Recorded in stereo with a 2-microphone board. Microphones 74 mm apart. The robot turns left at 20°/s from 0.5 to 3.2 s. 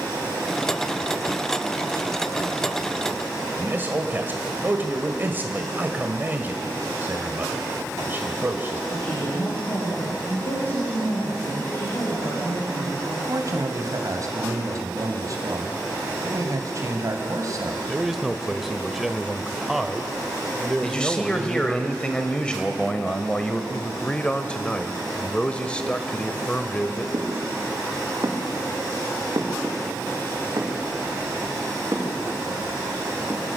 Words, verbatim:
Miss Oldcastle, go to your room instantly. I command you, said her mother. She approached. Fortunately for us, Mommy wasn't going to school. We had to change our course up. There is no place in which anyone could hide. Did you no see or hear anything unusual going on while you were agreed on tonight? And Rosie stuck to the affirmative that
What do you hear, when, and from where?
3.6 s a man speaking: 30° right (ahead or behind), 1.6 m
8.9 s a woman speaking: 60° left (ahead or behind), 8 m
13.3 s a man speaking: 50° right (ahead or behind), 2.5 m
17.9 s a man speaking: 5° right (ahead or behind), 0.9 m
20.8 s a man speaking: 10° left (ahead or behind), 1.3 m
23.7 s a man speaking: 15° left (ahead or behind), 1.1 m
27.1 s footsteps: 60° right (ahead or behind), 6 m; by 33.4 s 40° right (ahead or behind), 8 m